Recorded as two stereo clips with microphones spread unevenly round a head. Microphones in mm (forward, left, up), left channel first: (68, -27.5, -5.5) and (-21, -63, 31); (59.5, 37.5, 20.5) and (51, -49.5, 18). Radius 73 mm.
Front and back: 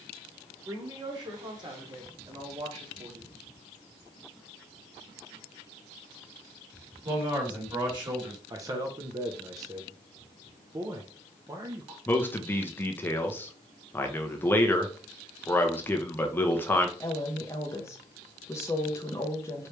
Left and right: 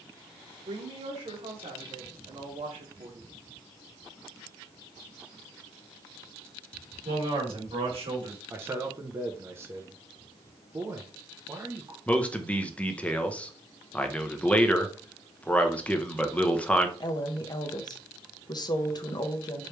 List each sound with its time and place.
0.7 s a woman speaking: 110° right, 3 m; by 3.3 s 130° right, 1.4 m
7.0 s a man speaking: 115° right, 3 m
8.5 s a man speaking: 100° right, 0.7 m
12.1 s a man speaking: 15° left, 0.9 m
17.0 s a woman speaking: 60° left, 1.0 m